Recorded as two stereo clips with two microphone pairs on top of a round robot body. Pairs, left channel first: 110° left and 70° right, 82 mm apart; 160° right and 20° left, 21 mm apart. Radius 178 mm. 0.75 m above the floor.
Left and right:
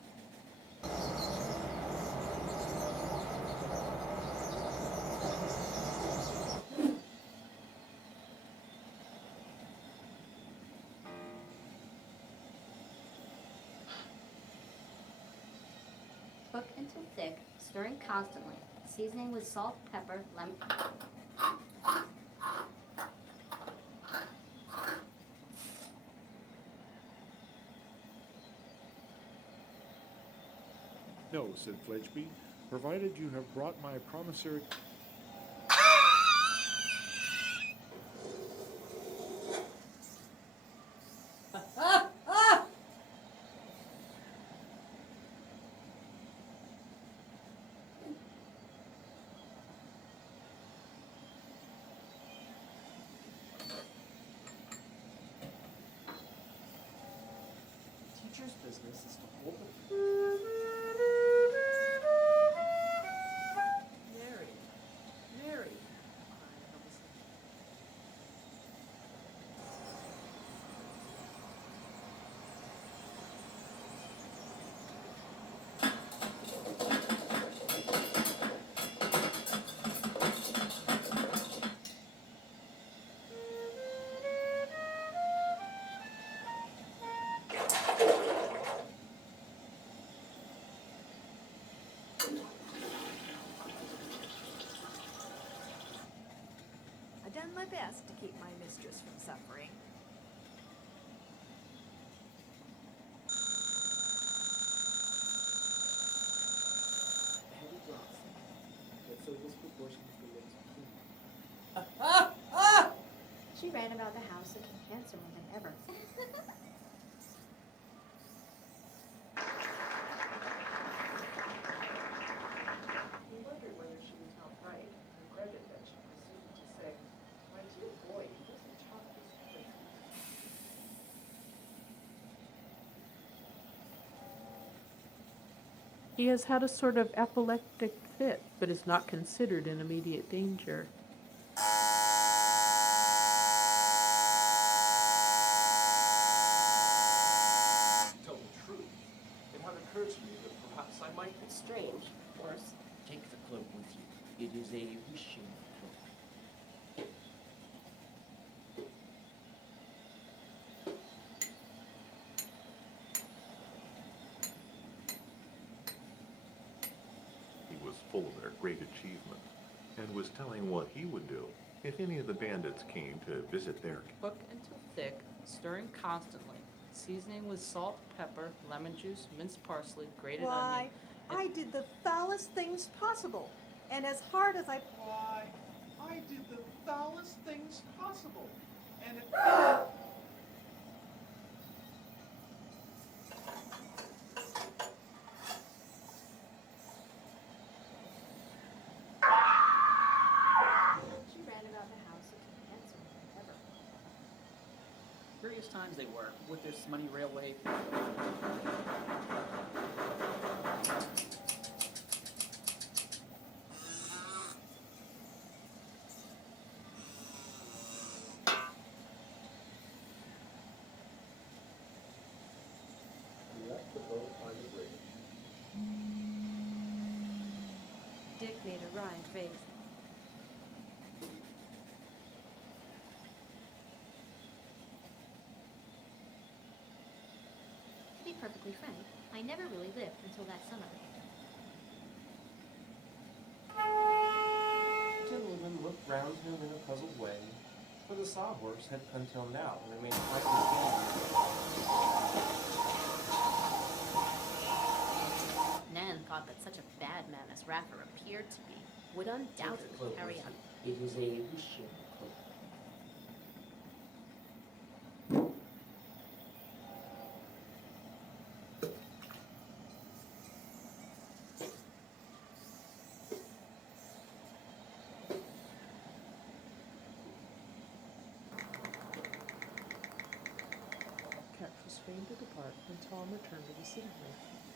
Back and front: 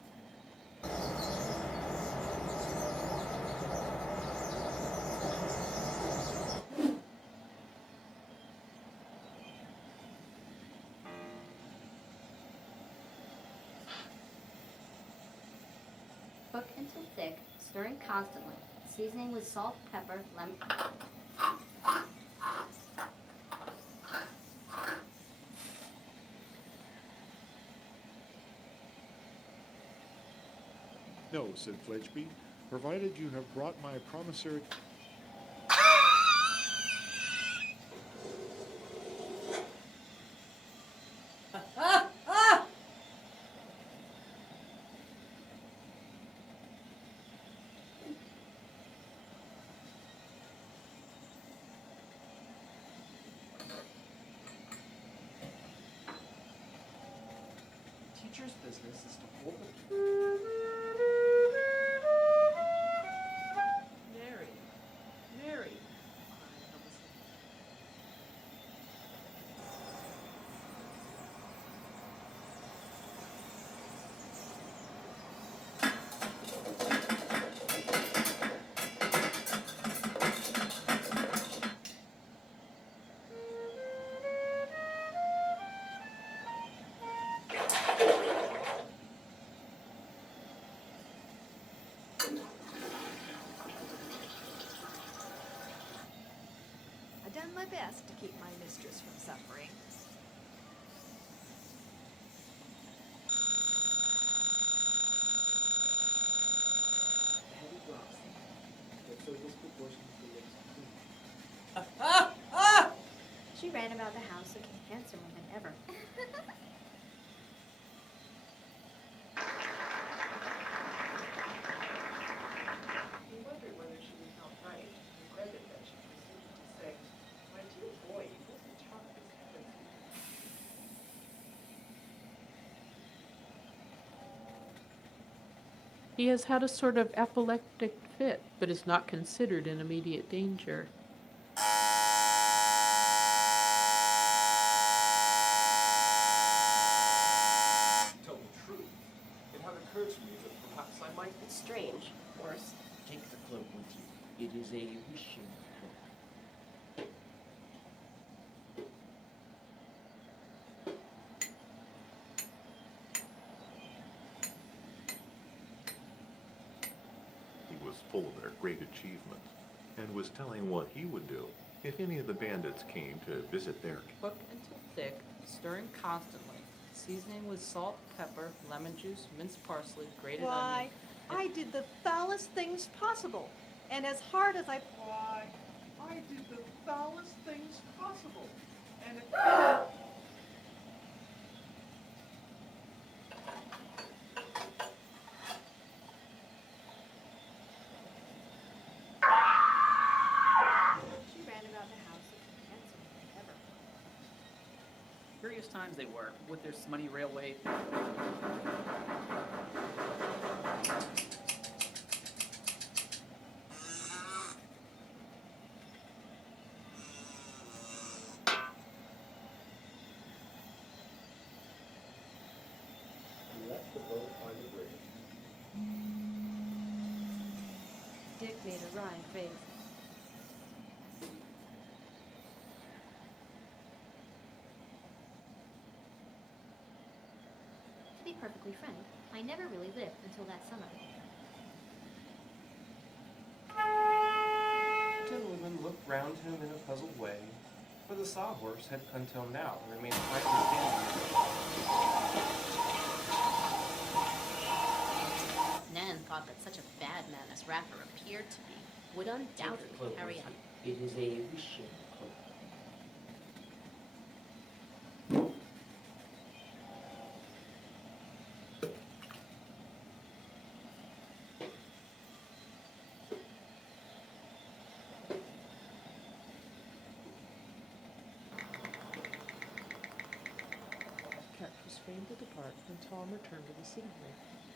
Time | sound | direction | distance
0.8 | a bird | 170° right | 0.6 m
6.7 | a whoosh | 30° right | 1.3 m
11.1 | a piano | 40° left | 1.3 m
13.9 | a gasp | 55° right | 2 m
16.5 | a woman speaking | 25° left | 1.4 m
20.6 | chewing | 35° right | 2.5 m
25.5 | tearing paper | 20° right | 3.5 m
31.3 | a man speaking | 110° right | 0.5 m
34.7 | a cough | straight ahead | 0.5 m
37.9 | keys jangling | 35° right | 2.5 m
41.5 | a scream | 75° left | 1.0 m
47.9 | a whoosh | 85° right | 1.2 m
53.5 | a bell | 170° right | 0.6 m
56.1 | a piano | 90° left | 0.6 m
58.0 | a man speaking | 30° right | 1.8 m
59.9 | a flute | 15° left | 1.2 m
64.1 | a woman speaking | 25° right | 1.1 m
69.6 | a bird | 10° right | 3 m
75.8 | dishes clattering | 115° left | 1.0 m
81.8 | cutlery clinking | 65° left | 0.6 m
83.3 | a flute | 15° left | 1.0 m
87.5 | a splash | 20° right | 2.5 m
92.2 | a toilet flushing | 100° left | 0.7 m
97.2 | a woman speaking | 40° left | 0.7 m
103.3 | a phone ringing | 130° right | 0.6 m
107.5 | a man speaking | 15° left | 2 m
111.8 | a scream | 95° right | 1.3 m
113.5 | a woman speaking | 110° left | 1.0 m
115.9 | a giggle | 110° left | 0.7 m
119.4 | a clap | 45° left | 1.3 m
123.3 | a woman speaking | 30° right | 3 m
130.1 | a hiss | 30° left | 1.1 m
136.2 | a woman speaking | 65° left | 0.5 m
141.6 | a buzzer | 115° left | 0.8 m
148.2 | a man speaking | 5° left | 1.5 m
151.4 | a woman speaking | 60° right | 1.3 m
153.1 | a man speaking | 155° right | 0.7 m
157.0 | footsteps | 75° right | 1.9 m
161.4 | hammering | 35° right | 1.2 m
167.7 | a man speaking | straight behind | 0.7 m
174.2 | a woman speaking | 160° right | 0.9 m
180.4 | a woman speaking | 160° left | 0.7 m
184.9 | a woman speaking | 5° left | 2 m
189.3 | a scream | 20° right | 3 m
193.3 | dishes clattering | 20° right | 3 m
199.2 | a scream | 35° right | 2.5 m
201.3 | a woman speaking | 95° left | 1.1 m
205.4 | a man speaking | 65° right | 0.8 m
207.7 | knocking | 25° left | 1.2 m
210.8 | scissors | 25° right | 3.5 m
213.7 | a squeak | 95° right | 1.2 m
218.5 | a snare drum | 140° left | 1.3 m
223.5 | a man speaking | 10° left | 2.0 m
225.7 | a pop | 140° right | 0.6 m
228.4 | a woman speaking | 25° left | 0.8 m
231.2 | a snare drum | 30° right | 3 m
238.2 | a woman speaking | 25° left | 0.9 m
243.7 | a flute | 45° right | 1.0 m
245.2 | a man speaking | 75° right | 1.8 m
250.1 | a bird | 40° right | 1.5 m
255.9 | a woman speaking | 20° right | 1.0 m
259.6 | a man speaking | 25° right | 3.5 m
265.2 | a whoosh | 105° left | 0.8 m
268.8 | a splash | 100° right | 1.4 m
271.6 | footsteps | 150° left | 1.0 m
278.5 | typing on a keyboard | 20° right | 0.6 m
281.5 | a woman speaking | 110° right | 0.6 m